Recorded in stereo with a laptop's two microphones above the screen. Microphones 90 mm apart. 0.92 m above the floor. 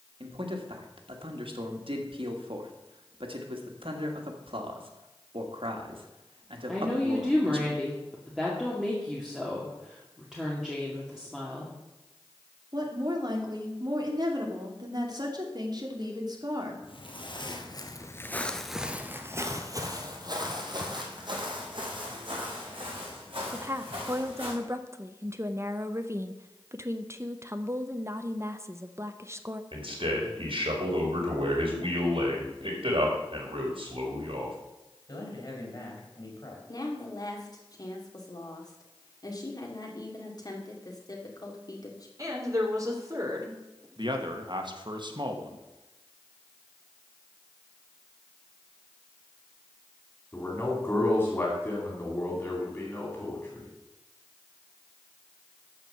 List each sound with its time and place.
0.2 s a man speaking: 65° right (ahead or behind), 1.6 m
6.7 s a woman speaking: 5° right (ahead or behind), 2 m
12.7 s a woman speaking: 45° right (ahead or behind), 2.5 m
16.8 s footsteps: 60° left (ahead or behind), 1.8 m; by 24.5 s 60° right (ahead or behind), 6 m
23.5 s a woman speaking: 25° right (ahead or behind), 0.6 m
29.7 s a man speaking: 70° right (ahead or behind), 2 m
35.1 s a man speaking: 45° left (ahead or behind), 4.5 m
36.7 s a woman speaking: 40° left (ahead or behind), 1.9 m
42.2 s a woman speaking: 35° right (ahead or behind), 3 m
44.0 s a man speaking: 50° right (ahead or behind), 1.5 m
50.3 s a man speaking: 20° left (ahead or behind), 2.5 m